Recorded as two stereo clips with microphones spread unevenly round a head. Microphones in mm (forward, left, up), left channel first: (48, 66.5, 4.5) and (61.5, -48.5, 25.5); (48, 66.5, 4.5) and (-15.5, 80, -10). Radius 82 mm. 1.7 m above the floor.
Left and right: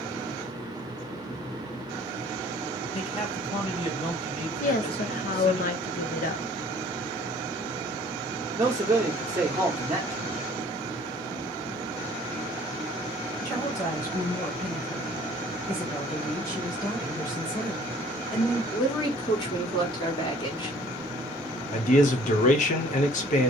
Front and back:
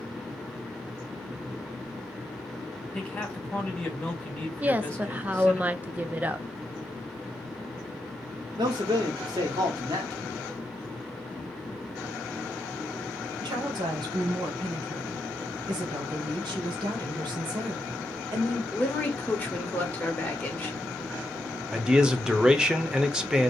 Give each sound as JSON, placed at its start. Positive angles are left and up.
{"t": 2.9, "sound": "a man speaking", "azimuth_deg": 55, "distance_m": 1.8}
{"t": 4.6, "sound": "a woman speaking", "azimuth_deg": 95, "distance_m": 0.5}
{"t": 8.6, "sound": "a man speaking", "azimuth_deg": -150, "distance_m": 1.0}
{"t": 13.4, "sound": "a woman speaking", "azimuth_deg": 170, "distance_m": 1.3}
{"t": 18.7, "sound": "a woman speaking", "azimuth_deg": 45, "distance_m": 1.6}
{"t": 21.7, "sound": "a man speaking", "azimuth_deg": 85, "distance_m": 0.9}